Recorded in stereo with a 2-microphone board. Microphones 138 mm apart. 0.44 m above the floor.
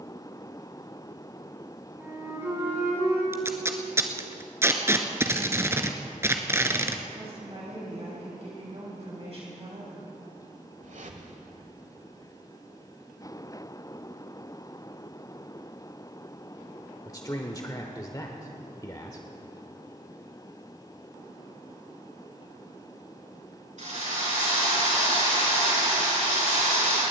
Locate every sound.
2.0 s a flute: 20° right (ahead or behind), 5 m
3.3 s tape being pulled: 20° right (ahead or behind), 1.1 m
7.2 s a woman speaking: 45° right (ahead or behind), 3.5 m
10.8 s a whoosh: 60° right (ahead or behind), 1.6 m
17.1 s a man speaking: 25° left (ahead or behind), 1.0 m
23.8 s a drill: 60° right (ahead or behind), 7.5 m